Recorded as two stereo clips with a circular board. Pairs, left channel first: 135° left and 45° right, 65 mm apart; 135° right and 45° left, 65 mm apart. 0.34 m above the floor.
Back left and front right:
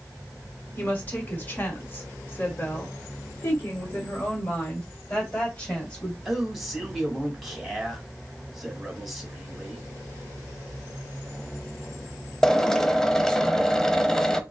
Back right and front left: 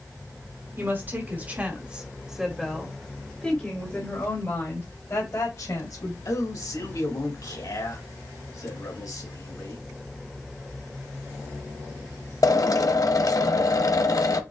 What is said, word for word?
"He must take his chance," said Belle, thinking within her own mind that that chance would... "Oh, Sylvia won't care," said Rubble serenely.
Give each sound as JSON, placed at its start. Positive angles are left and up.
{"t": 0.8, "sound": "a woman speaking", "azimuth_deg": 80, "distance_m": 1.9}
{"t": 6.2, "sound": "a man speaking", "azimuth_deg": -130, "distance_m": 2.0}
{"t": 12.4, "sound": "a drill", "azimuth_deg": -145, "distance_m": 0.7}